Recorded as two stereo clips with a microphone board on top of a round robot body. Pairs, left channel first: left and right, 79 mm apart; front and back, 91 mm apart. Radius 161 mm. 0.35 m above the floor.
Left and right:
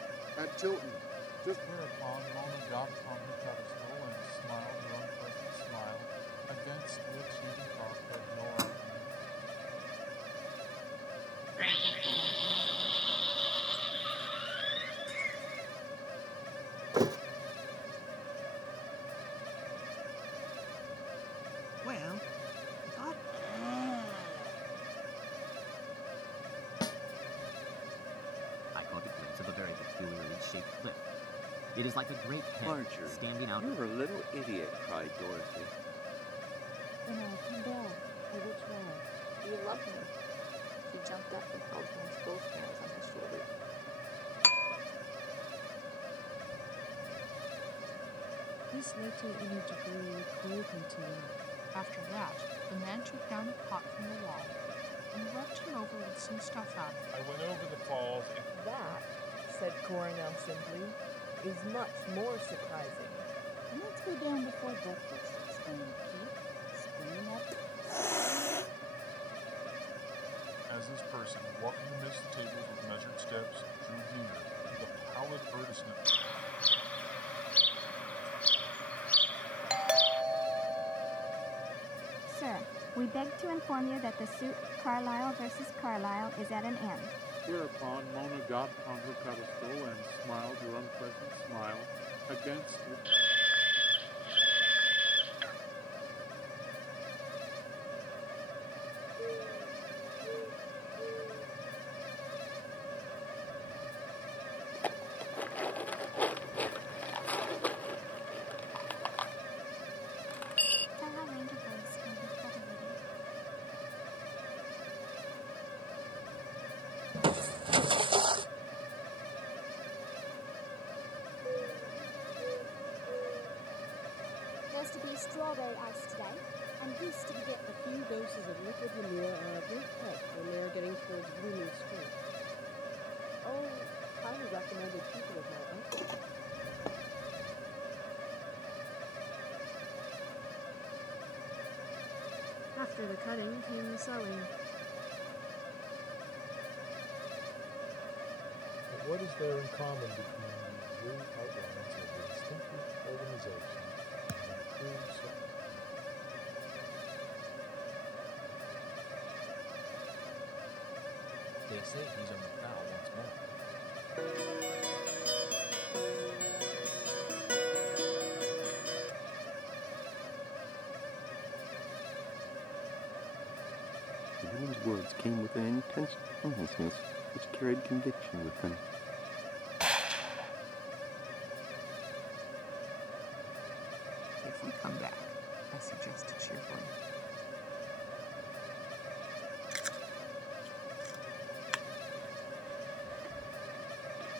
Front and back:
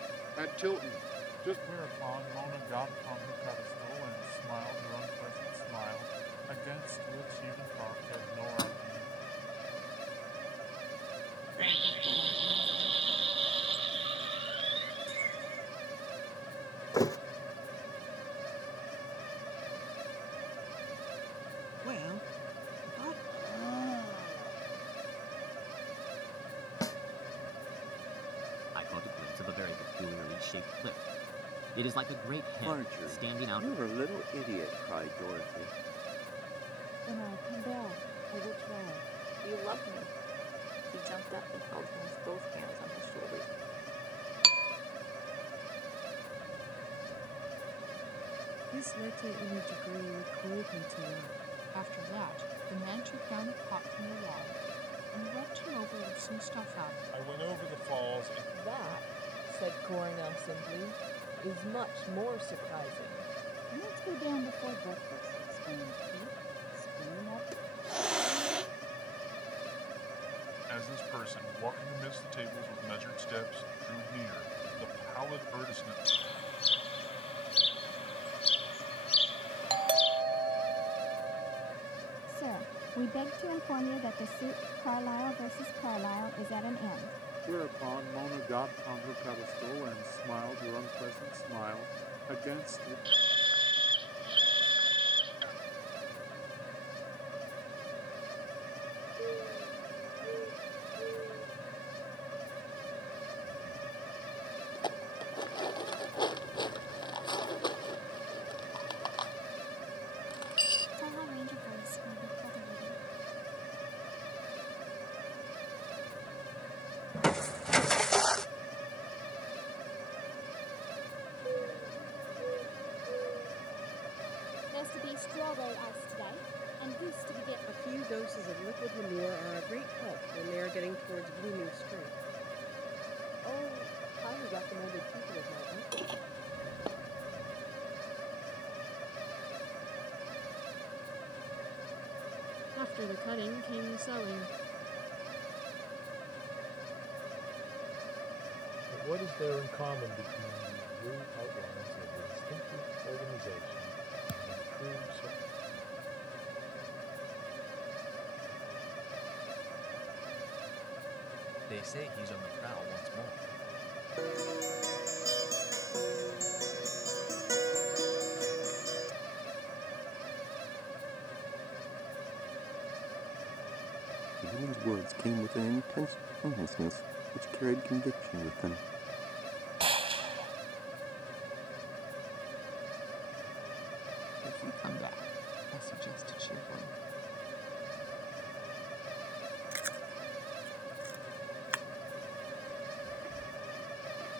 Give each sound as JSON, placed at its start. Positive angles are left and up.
{"t": 0.4, "sound": "a man speaking", "azimuth_deg": -110}
{"t": 1.7, "sound": "a man speaking", "azimuth_deg": 115}
{"t": 8.1, "sound": "a microwave", "azimuth_deg": -45}
{"t": 11.6, "sound": "a scream", "azimuth_deg": 175}
{"t": 16.9, "sound": "a thud", "azimuth_deg": -50}
{"t": 21.8, "sound": "a woman speaking", "azimuth_deg": 175}
{"t": 23.3, "sound": "a blender", "azimuth_deg": 10}
{"t": 26.8, "sound": "a snare drum", "azimuth_deg": 55}
{"t": 28.8, "sound": "a man speaking", "azimuth_deg": -135}
{"t": 32.6, "sound": "a man speaking", "azimuth_deg": -175}
{"t": 37.1, "sound": "a woman speaking", "azimuth_deg": 80}
{"t": 39.4, "sound": "a woman speaking", "azimuth_deg": -125}
{"t": 44.4, "sound": "a bell", "azimuth_deg": 155}
{"t": 48.7, "sound": "a woman speaking", "azimuth_deg": 115}
{"t": 51.7, "sound": "a woman speaking", "azimuth_deg": 175}
{"t": 57.1, "sound": "a man speaking", "azimuth_deg": -165}
{"t": 58.5, "sound": "a woman speaking", "azimuth_deg": -150}
{"t": 63.7, "sound": "a woman speaking", "azimuth_deg": 45}
{"t": 67.5, "sound": "a hiss", "azimuth_deg": 105}
{"t": 70.7, "sound": "a man speaking", "azimuth_deg": -80}
{"t": 76.0, "sound": "a bird", "azimuth_deg": 15}
{"t": 79.7, "sound": "a doorbell", "azimuth_deg": -170}
{"t": 82.3, "sound": "a woman speaking", "azimuth_deg": -5}
{"t": 87.5, "sound": "a man speaking", "azimuth_deg": -150}
{"t": 93.0, "sound": "a scream", "azimuth_deg": -165}
{"t": 99.2, "sound": "a bird", "azimuth_deg": -155}
{"t": 104.8, "sound": "dishes clattering", "azimuth_deg": 20}
{"t": 111.0, "sound": "a woman speaking", "azimuth_deg": 165}
{"t": 117.1, "sound": "crushing", "azimuth_deg": -85}
{"t": 121.5, "sound": "a bird", "azimuth_deg": -140}
{"t": 124.7, "sound": "a woman speaking", "azimuth_deg": 40}
{"t": 127.7, "sound": "a woman speaking", "azimuth_deg": 95}
{"t": 133.4, "sound": "a woman speaking", "azimuth_deg": 45}
{"t": 135.9, "sound": "dishes clattering", "azimuth_deg": 140}
{"t": 142.8, "sound": "a woman speaking", "azimuth_deg": 145}
{"t": 148.9, "sound": "a man speaking", "azimuth_deg": 105}
{"t": 154.3, "sound": "a thud", "azimuth_deg": -35}
{"t": 161.7, "sound": "a man speaking", "azimuth_deg": 90}
{"t": 164.2, "sound": "a guitar", "azimuth_deg": -155}
{"t": 174.4, "sound": "a man speaking", "azimuth_deg": 150}
{"t": 179.8, "sound": "a gunshot", "azimuth_deg": -170}
{"t": 184.4, "sound": "a woman speaking", "azimuth_deg": 35}
{"t": 189.7, "sound": "chewing", "azimuth_deg": -160}